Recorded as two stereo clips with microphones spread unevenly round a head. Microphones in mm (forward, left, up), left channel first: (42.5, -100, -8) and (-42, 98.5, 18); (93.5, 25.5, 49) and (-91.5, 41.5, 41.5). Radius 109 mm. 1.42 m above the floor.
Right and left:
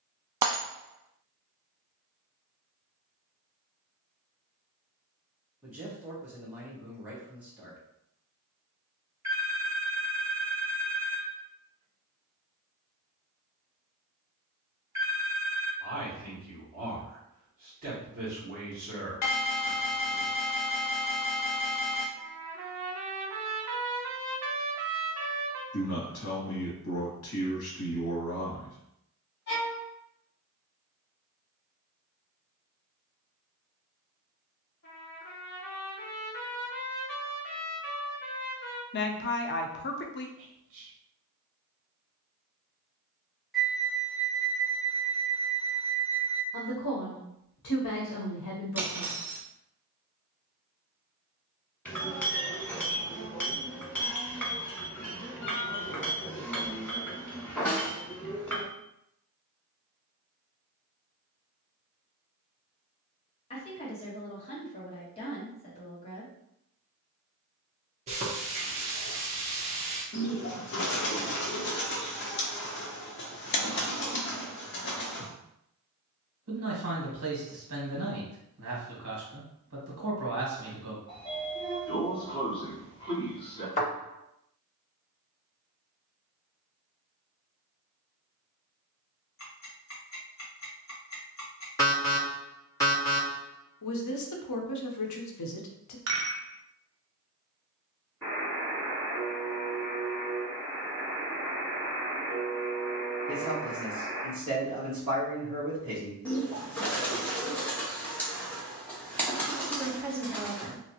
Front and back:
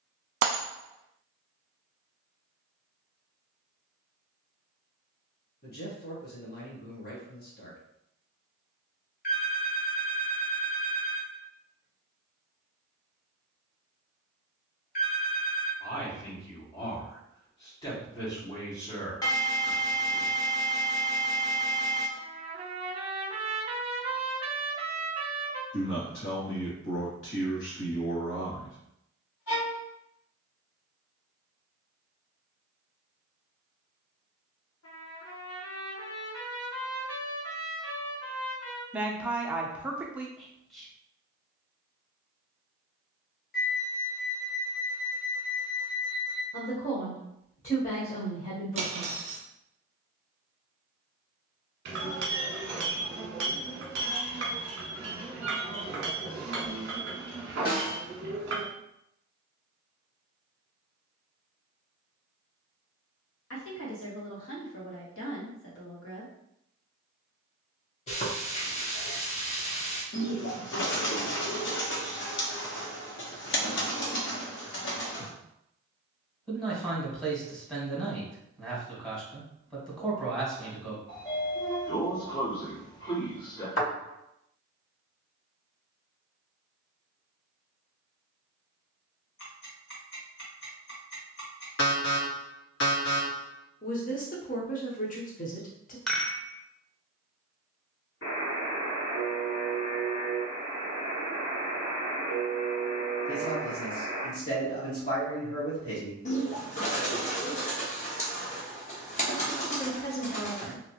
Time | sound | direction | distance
0.4 | breaking glass | 175° left | 0.7 m
5.6 | a man speaking | 30° left | 1.3 m
9.2 | a phone ringing | 40° left | 2.0 m
15.8 | a man speaking | 55° left | 1.7 m
19.2 | an alarm | 80° right | 0.7 m
22.2 | a trumpet | 115° left | 0.8 m
25.7 | a man speaking | 40° right | 1.6 m
29.5 | a violin | 20° right | 1.8 m
34.8 | a trumpet | 25° right | 1.2 m
38.9 | a woman speaking | 100° right | 0.5 m
40.4 | whispering | 85° left | 1.2 m
43.5 | a flute | 25° left | 1.0 m
46.5 | a woman speaking | 60° right | 0.9 m
48.8 | cutlery clinking | 170° left | 0.5 m
51.9 | a clink | 155° right | 0.9 m
57.6 | a snare drum | 20° left | 2.0 m
63.5 | a woman speaking | 5° right | 1.4 m
68.1 | frying | 50° left | 1.2 m
70.1 | a bird | 30° right | 0.9 m
76.5 | a man speaking | 80° left | 1.8 m
81.1 | a sliding door | straight ahead | 1.9 m
83.8 | a thud | 10° right | 1.7 m
89.4 | ticking | 40° right | 1.4 m
91.8 | an alarm | 10° left | 1.7 m
93.8 | a woman speaking | 60° right | 0.7 m
96.1 | a rattle | 85° left | 0.9 m
98.2 | a buzzer | 20° left | 2.0 m
103.3 | a man speaking | 45° left | 1.4 m
106.2 | a bird | 20° left | 0.8 m
109.8 | a woman speaking | 30° left | 0.9 m